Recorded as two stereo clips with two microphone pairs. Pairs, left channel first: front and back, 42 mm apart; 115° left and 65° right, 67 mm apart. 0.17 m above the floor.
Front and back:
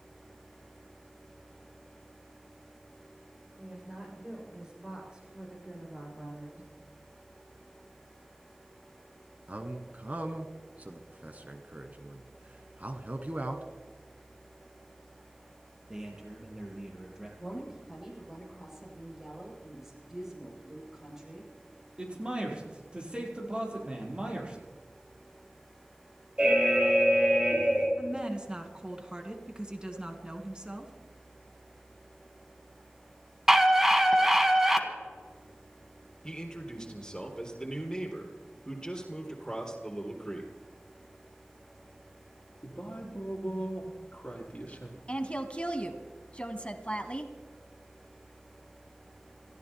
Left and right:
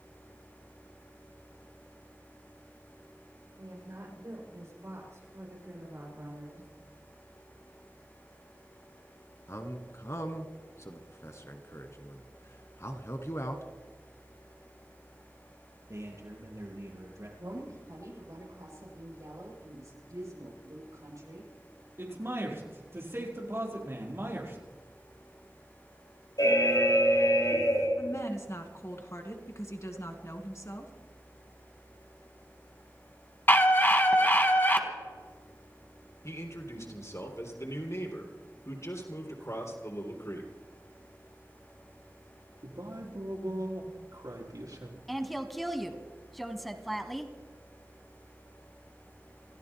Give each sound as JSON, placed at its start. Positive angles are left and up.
{"t": 3.6, "sound": "a woman speaking", "azimuth_deg": -100, "distance_m": 8.5}
{"t": 9.5, "sound": "a man speaking", "azimuth_deg": 145, "distance_m": 1.6}
{"t": 15.9, "sound": "a man speaking", "azimuth_deg": -105, "distance_m": 4.0}
{"t": 17.4, "sound": "a woman speaking", "azimuth_deg": -100, "distance_m": 7.5}
{"t": 22.0, "sound": "a man speaking", "azimuth_deg": -115, "distance_m": 5.0}
{"t": 26.4, "sound": "an alarm", "azimuth_deg": 120, "distance_m": 5.5}
{"t": 28.0, "sound": "a woman speaking", "azimuth_deg": 120, "distance_m": 2.0}
{"t": 33.5, "sound": "a scream", "azimuth_deg": 110, "distance_m": 1.8}
{"t": 36.2, "sound": "a man speaking", "azimuth_deg": 75, "distance_m": 3.5}
{"t": 42.6, "sound": "a man speaking", "azimuth_deg": -60, "distance_m": 4.5}
{"t": 45.1, "sound": "a woman speaking", "azimuth_deg": 30, "distance_m": 1.1}